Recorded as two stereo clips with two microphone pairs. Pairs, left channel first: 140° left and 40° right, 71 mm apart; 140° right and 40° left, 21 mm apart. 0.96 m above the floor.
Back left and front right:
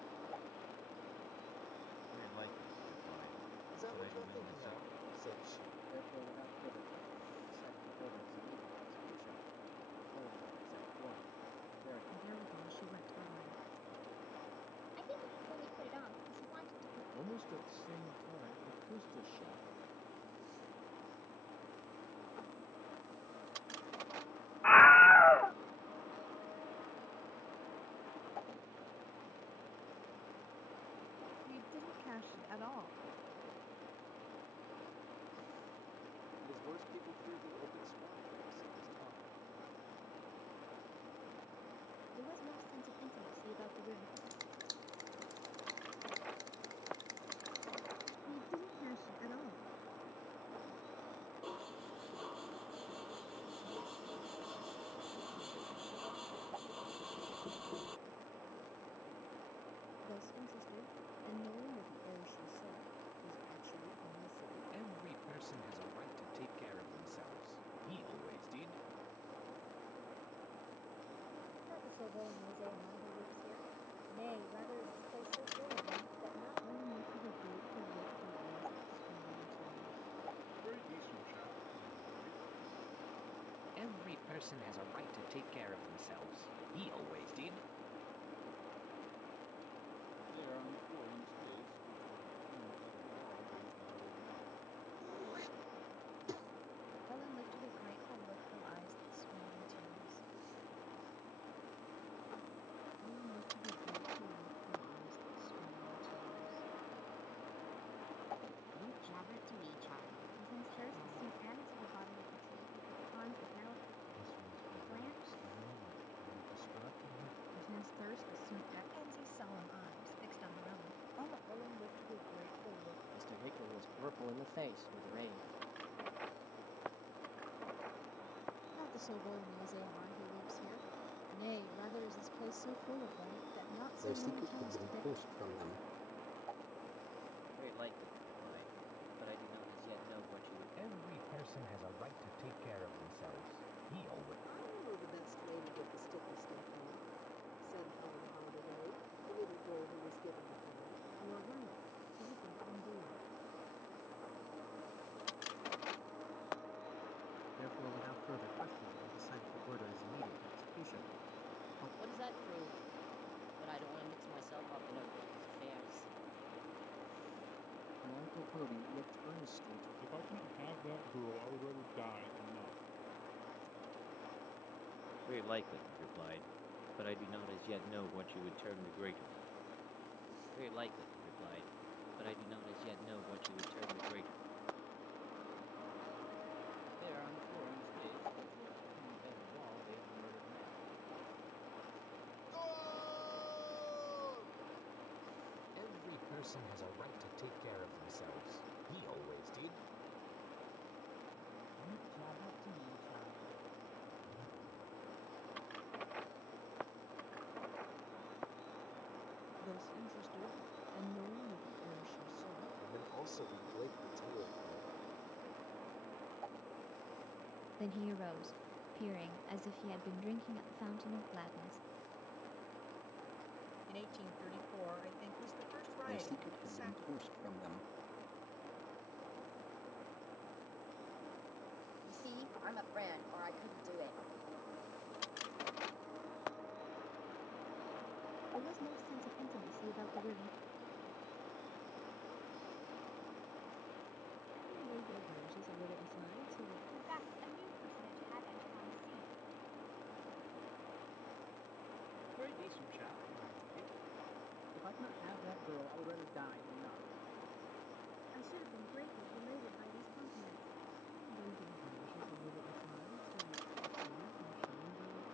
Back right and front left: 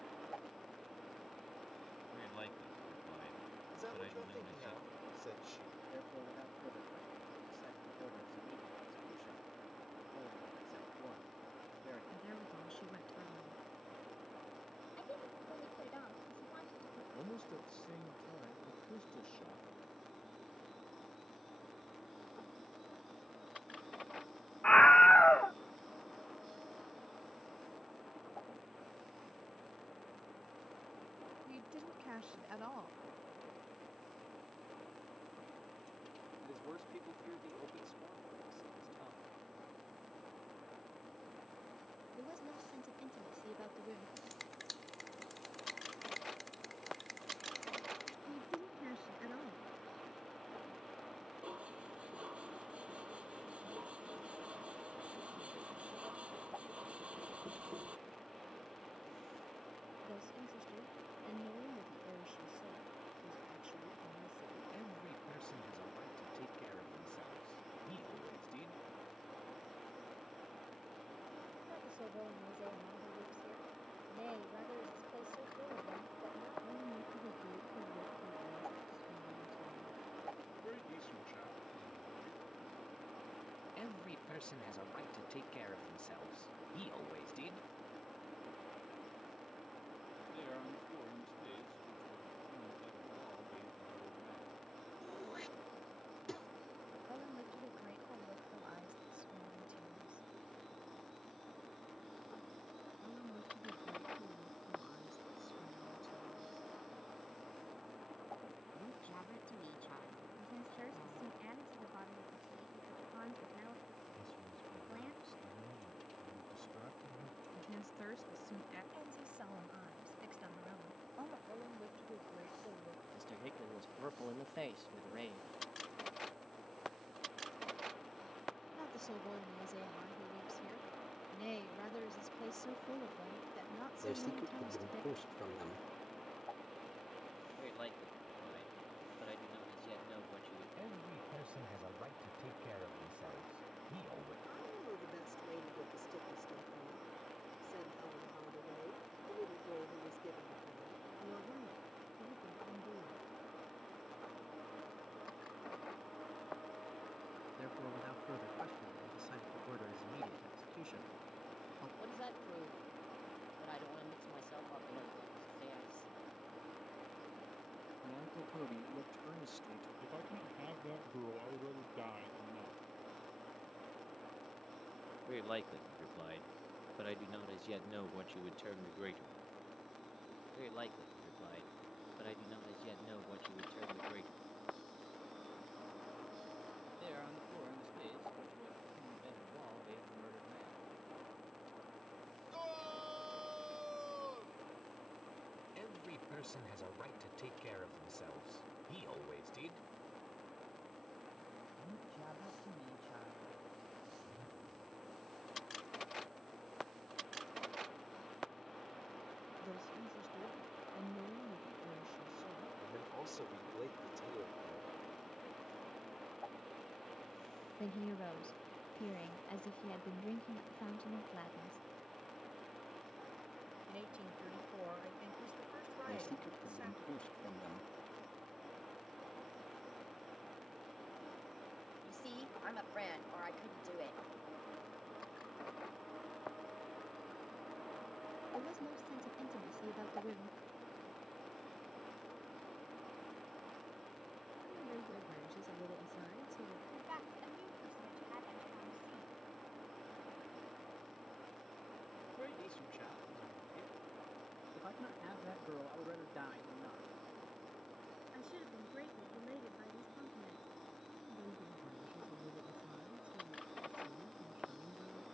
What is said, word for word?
didn't like this design. Is that what you're thinking of? Such. Therefore, without further question, second orders immediately to the shop. Only except one. Very good. Thereupon she went on. I think he only put it on because he wanted to put it on. Almost at the same time, the crystal shop. At all. It is worse people fear the open swamp place at this time. There was no sense of intimacy about the room. You didn't cash it at all. Thus interested and knowing that the air she said was actually unnecessary. Every person has a right to take care of themselves. He always did. Not to say going was a man who lives here. Nay, rather is this place so full of them that not one needs to be great for what the air is. Very decent chap. Every person has a right to take care of themselves. He always did. There on the floor in space, which were at the wall, gazed the road back. Helen lifted a grateful look from eyes that swam in tears. Helen lifted a grateful look from eyes that swam in tears. Leave Javert to me, child. He sends shirts with Saint Anne's to the bottom of the sea for such ponds as Meryl Streep. This was perhaps a moment for distracting her. He sends thirst with Saint Anne's solemn eyes fixed on her own. Almost Helen lifted a grateful look. Mister Hickman was purple in the face with rage. Not the so going as a man who lives here. Nay, rather is this place so full of them that not so many tongues today. From them. Very likely to define, but I do not as yet know what you would. Every person has a right to take care of themselves. He always. I know the best way to get the sticky stuff off, said Helen Hardaway, the little girl who was given to Helen. You are right. Very good indeed. Therefore, without further questioning, they decided to order his immediate execution. Oh, what does that prove? But I don't want to mix myself up in other people's affairs. My Uncle Toby looked earnestly to... If I cannot have that girl, I would rather die than not. Very likely, he replied, but I do not as yet know what you would term the greater. Very likely, he replied, but I do not as yet know what you would term the greater. There, on the floor in the space, which was between the bed and wall, bathed the murdered man. Goal! Every person has a right to take care of themselves. He always did. Leave Javert to me, child. Thus interested, and knowing that the air she saw might also be Blake the tailor clerk. Then he arose, peering as if he had been drinking at the fountain of gladness. In eighteen thirty-four, I think, was the first rioting. Their secret had been forced from them. You see, I'm a friend, or I couldn't do it. There was no sense of intimacy about the room. Helen waved her branches a little aside so that... In fact, a new personage had entered on the scene. Very decent chap, wasn't he? If I cannot have that girl, I would rather die than not. I should have been greatly elated by these compliments. Helen waved her branches a little aside so that she saw from Scheinberg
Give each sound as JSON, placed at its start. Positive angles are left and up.
{"t": 2.1, "sound": "a man speaking", "azimuth_deg": 175}
{"t": 3.7, "sound": "a man speaking", "azimuth_deg": 120}
{"t": 5.9, "sound": "a man speaking", "azimuth_deg": 145}
{"t": 12.1, "sound": "a woman speaking", "azimuth_deg": 160}
{"t": 15.0, "sound": "a woman speaking", "azimuth_deg": -130}
{"t": 17.1, "sound": "a man speaking", "azimuth_deg": -110}
{"t": 24.6, "sound": "a scream", "azimuth_deg": -150}
{"t": 31.4, "sound": "a woman speaking", "azimuth_deg": 15}
{"t": 36.4, "sound": "a man speaking", "azimuth_deg": -20}
{"t": 42.2, "sound": "a woman speaking", "azimuth_deg": 80}
{"t": 44.2, "sound": "a finger snap", "azimuth_deg": -55}
{"t": 48.3, "sound": "a woman speaking", "azimuth_deg": 100}
{"t": 51.4, "sound": "dishes clattering", "azimuth_deg": 40}
{"t": 60.0, "sound": "a woman speaking", "azimuth_deg": 85}
{"t": 64.7, "sound": "a man speaking", "azimuth_deg": -130}
{"t": 71.7, "sound": "a woman speaking", "azimuth_deg": 20}
{"t": 76.6, "sound": "a woman speaking", "azimuth_deg": 105}
{"t": 80.6, "sound": "a man speaking", "azimuth_deg": -100}
{"t": 83.8, "sound": "a man speaking", "azimuth_deg": -110}
{"t": 90.3, "sound": "a man speaking", "azimuth_deg": 160}
{"t": 95.0, "sound": "throat clearing", "azimuth_deg": -65}
{"t": 97.1, "sound": "a woman speaking", "azimuth_deg": 65}
{"t": 103.0, "sound": "a woman speaking", "azimuth_deg": 145}
{"t": 108.8, "sound": "a woman speaking", "azimuth_deg": -145}
{"t": 110.4, "sound": "a woman speaking", "azimuth_deg": 90}
{"t": 114.1, "sound": "a man speaking", "azimuth_deg": 155}
{"t": 117.5, "sound": "a woman speaking", "azimuth_deg": -50}
{"t": 118.9, "sound": "a woman speaking", "azimuth_deg": 65}
{"t": 121.5, "sound": "a woman speaking", "azimuth_deg": 15}
{"t": 123.1, "sound": "a man speaking", "azimuth_deg": -35}
{"t": 128.8, "sound": "a woman speaking", "azimuth_deg": 155}
{"t": 134.0, "sound": "a man speaking", "azimuth_deg": -65}
{"t": 137.6, "sound": "a man speaking", "azimuth_deg": -80}
{"t": 140.8, "sound": "a man speaking", "azimuth_deg": 30}
{"t": 144.4, "sound": "a woman speaking", "azimuth_deg": 150}
{"t": 151.2, "sound": "a woman speaking", "azimuth_deg": 75}
{"t": 157.6, "sound": "a man speaking", "azimuth_deg": 90}
{"t": 162.0, "sound": "a woman speaking", "azimuth_deg": -120}
{"t": 168.0, "sound": "a man speaking", "azimuth_deg": 140}
{"t": 170.0, "sound": "a man speaking", "azimuth_deg": 75}
{"t": 175.3, "sound": "a man speaking", "azimuth_deg": 120}
{"t": 180.6, "sound": "a man speaking", "azimuth_deg": -115}
{"t": 187.0, "sound": "a man speaking", "azimuth_deg": 10}
{"t": 192.5, "sound": "a shout", "azimuth_deg": 105}
{"t": 195.8, "sound": "a man speaking", "azimuth_deg": 155}
{"t": 201.8, "sound": "a woman speaking", "azimuth_deg": 140}
{"t": 204.0, "sound": "a whoosh", "azimuth_deg": 80}
{"t": 209.6, "sound": "a woman speaking", "azimuth_deg": 35}
{"t": 212.8, "sound": "a man speaking", "azimuth_deg": 125}
{"t": 217.8, "sound": "a woman speaking", "azimuth_deg": -120}
{"t": 223.9, "sound": "a woman speaking", "azimuth_deg": 50}
{"t": 226.1, "sound": "a man speaking", "azimuth_deg": -125}
{"t": 232.0, "sound": "a woman speaking", "azimuth_deg": -65}
{"t": 238.5, "sound": "a woman speaking", "azimuth_deg": 80}
{"t": 244.6, "sound": "a woman speaking", "azimuth_deg": 145}
{"t": 246.9, "sound": "a woman speaking", "azimuth_deg": 25}
{"t": 252.3, "sound": "a man speaking", "azimuth_deg": -110}
{"t": 254.8, "sound": "a man speaking", "azimuth_deg": -20}
{"t": 258.3, "sound": "a woman speaking", "azimuth_deg": 95}
{"t": 261.1, "sound": "a woman speaking", "azimuth_deg": 65}